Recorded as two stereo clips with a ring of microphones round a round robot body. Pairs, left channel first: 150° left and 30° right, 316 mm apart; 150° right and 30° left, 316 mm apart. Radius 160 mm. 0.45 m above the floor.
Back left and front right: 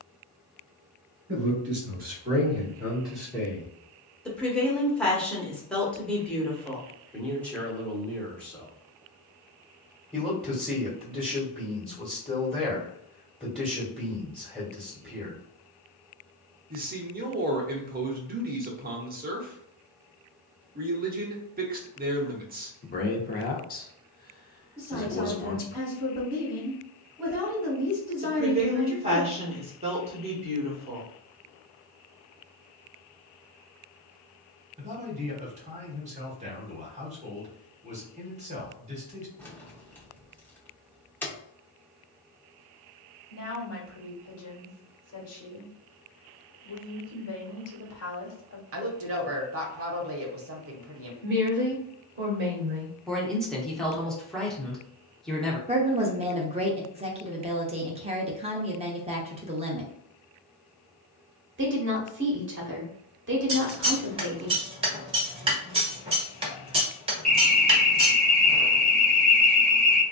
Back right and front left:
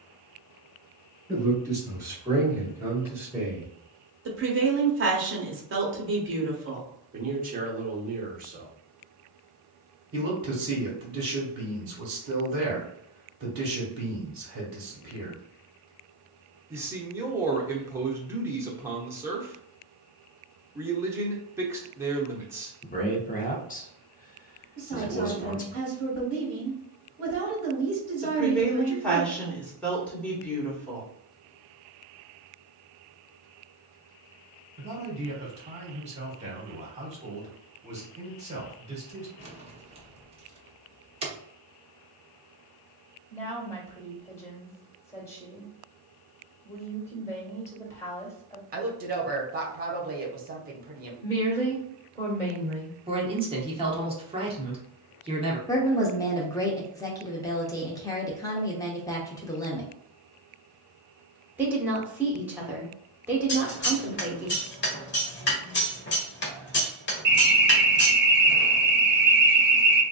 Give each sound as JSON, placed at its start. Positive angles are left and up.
{"t": 1.3, "sound": "a man speaking", "azimuth_deg": -45, "distance_m": 1.6}
{"t": 4.2, "sound": "a woman speaking", "azimuth_deg": 65, "distance_m": 1.2}
{"t": 7.1, "sound": "a man speaking", "azimuth_deg": 70, "distance_m": 1.1}
{"t": 10.1, "sound": "a man speaking", "azimuth_deg": 65, "distance_m": 1.6}
{"t": 16.7, "sound": "a man speaking", "azimuth_deg": -40, "distance_m": 0.9}
{"t": 22.8, "sound": "a man speaking", "azimuth_deg": 175, "distance_m": 0.8}
{"t": 24.8, "sound": "a woman speaking", "azimuth_deg": 50, "distance_m": 1.3}
{"t": 28.2, "sound": "a woman speaking", "azimuth_deg": -70, "distance_m": 1.3}
{"t": 34.8, "sound": "a man speaking", "azimuth_deg": 0, "distance_m": 1.3}
{"t": 39.4, "sound": "keys jangling", "azimuth_deg": 75, "distance_m": 0.7}
{"t": 43.3, "sound": "a woman speaking", "azimuth_deg": 130, "distance_m": 1.6}
{"t": 48.7, "sound": "a woman speaking", "azimuth_deg": -20, "distance_m": 0.9}
{"t": 51.2, "sound": "a woman speaking", "azimuth_deg": -75, "distance_m": 1.3}
{"t": 53.1, "sound": "a man speaking", "azimuth_deg": 65, "distance_m": 0.9}
{"t": 55.7, "sound": "a woman speaking", "azimuth_deg": -80, "distance_m": 0.8}
{"t": 61.6, "sound": "a woman speaking", "azimuth_deg": -50, "distance_m": 1.2}
{"t": 63.5, "sound": "scissors", "azimuth_deg": -100, "distance_m": 1.1}
{"t": 67.2, "sound": "an alarm", "azimuth_deg": 65, "distance_m": 0.8}